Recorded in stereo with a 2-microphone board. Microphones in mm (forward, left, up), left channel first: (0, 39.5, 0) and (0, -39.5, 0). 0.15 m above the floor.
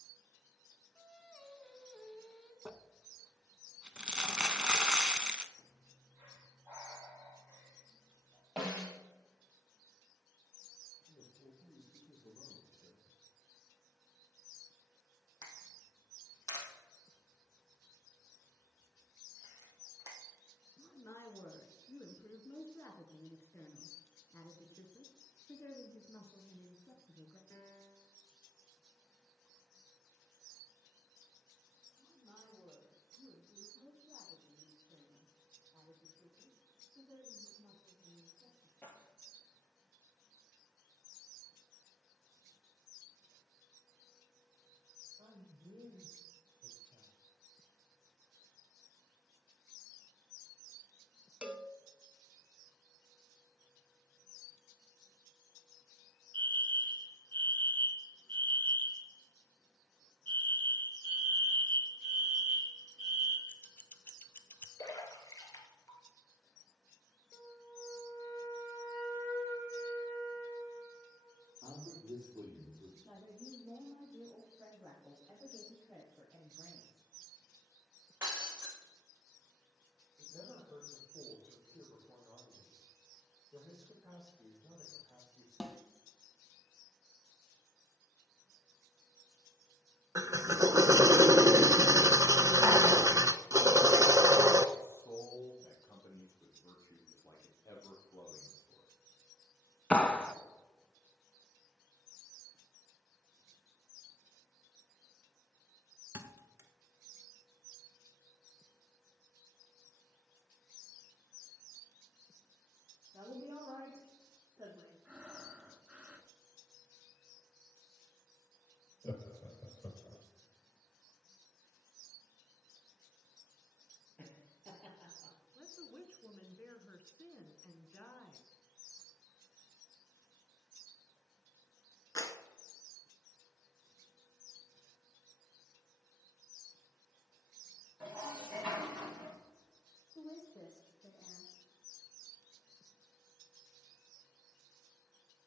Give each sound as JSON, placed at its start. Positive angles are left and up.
{"t": 0.9, "sound": "singing", "side_deg": 10, "distance_m": 1.6}
{"t": 2.6, "sound": "crumpling", "side_deg": -10, "distance_m": 0.7}
{"t": 5.6, "sound": "breathing", "side_deg": -20, "distance_m": 6.5}
{"t": 8.6, "sound": "a snare drum", "side_deg": -10, "distance_m": 4.5}
{"t": 11.1, "sound": "a man speaking", "side_deg": 55, "distance_m": 5.0}
{"t": 15.4, "sound": "a camera shutter", "side_deg": 40, "distance_m": 3.0}
{"t": 20.8, "sound": "a woman speaking", "side_deg": 35, "distance_m": 1.8}
{"t": 27.5, "sound": "a piano", "side_deg": 35, "distance_m": 2.5}
{"t": 32.0, "sound": "a woman speaking", "side_deg": -5, "distance_m": 6.0}
{"t": 38.8, "sound": "keys jangling", "side_deg": 25, "distance_m": 3.0}
{"t": 45.2, "sound": "a man speaking", "side_deg": -60, "distance_m": 3.0}
{"t": 51.4, "sound": "a cowbell", "side_deg": -10, "distance_m": 0.8}
{"t": 56.3, "sound": "a fire alarm", "side_deg": 25, "distance_m": 3.0}
{"t": 61.0, "sound": "a fire alarm", "side_deg": 0, "distance_m": 3.5}
{"t": 63.5, "sound": "scissors", "side_deg": 25, "distance_m": 0.9}
{"t": 64.8, "sound": "a splash", "side_deg": 50, "distance_m": 2.0}
{"t": 67.3, "sound": "a flute", "side_deg": 20, "distance_m": 3.5}
{"t": 71.6, "sound": "a man speaking", "side_deg": -45, "distance_m": 5.5}
{"t": 73.0, "sound": "a woman speaking", "side_deg": 0, "distance_m": 5.5}
{"t": 78.2, "sound": "breaking glass", "side_deg": -30, "distance_m": 4.0}
{"t": 80.2, "sound": "a man speaking", "side_deg": 0, "distance_m": 7.0}
{"t": 85.6, "sound": "a snare drum", "side_deg": -5, "distance_m": 1.2}
{"t": 90.2, "sound": "a drill", "side_deg": -40, "distance_m": 0.6}
{"t": 94.8, "sound": "a man speaking", "side_deg": 45, "distance_m": 3.5}
{"t": 99.9, "sound": "a clap", "side_deg": 15, "distance_m": 0.9}
{"t": 106.1, "sound": "a thud", "side_deg": -35, "distance_m": 0.9}
{"t": 113.1, "sound": "a woman speaking", "side_deg": -30, "distance_m": 5.0}
{"t": 115.0, "sound": "breathing", "side_deg": -15, "distance_m": 0.9}
{"t": 119.0, "sound": "laughter", "side_deg": 40, "distance_m": 2.5}
{"t": 124.2, "sound": "laughter", "side_deg": 15, "distance_m": 4.0}
{"t": 125.5, "sound": "a woman speaking", "side_deg": 20, "distance_m": 1.5}
{"t": 132.2, "sound": "a clap", "side_deg": 45, "distance_m": 1.2}
{"t": 138.0, "sound": "dishes clattering", "side_deg": -15, "distance_m": 6.5}
{"t": 140.2, "sound": "a woman speaking", "side_deg": 55, "distance_m": 5.0}